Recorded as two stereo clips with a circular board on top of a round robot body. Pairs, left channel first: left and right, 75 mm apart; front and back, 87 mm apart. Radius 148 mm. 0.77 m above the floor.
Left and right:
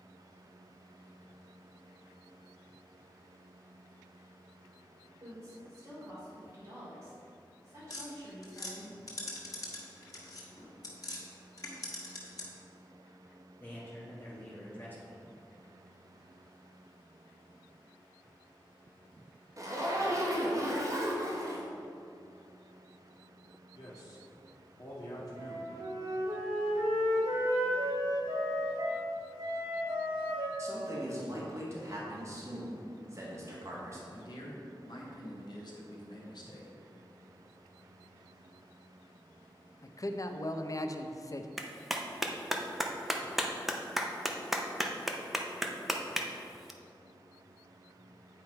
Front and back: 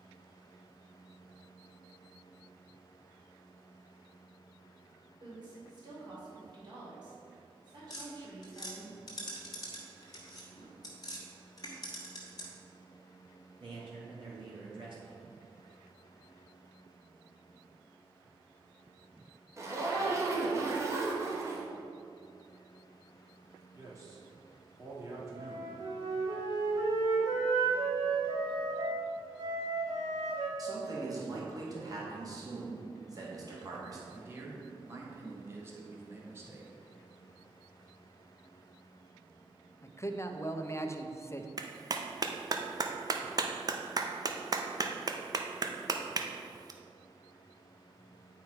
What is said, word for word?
Boots still cost fifty dollars. Such luxuries are They entered and their leader addressed me. Yes, all the afternoon. Something is likely to happen soon, said Mister Parkerson. Dear, my opinion is that we've made a mistake. I could not well imagine, said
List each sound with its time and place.
5.2 s a woman speaking: 145° right, 3 m
7.9 s tapping: 45° left, 1.3 m
13.6 s a man speaking: 150° left, 1.8 m
19.6 s a zipper: 130° right, 1.6 m
23.7 s a man speaking: 125° left, 2.5 m
25.4 s a flute: 135° right, 0.7 m
30.6 s a man speaking: 140° right, 1.8 m
34.1 s a man speaking: 115° left, 1.6 m
39.8 s a man speaking: 55° left, 0.7 m
41.6 s a clap: 175° right, 0.8 m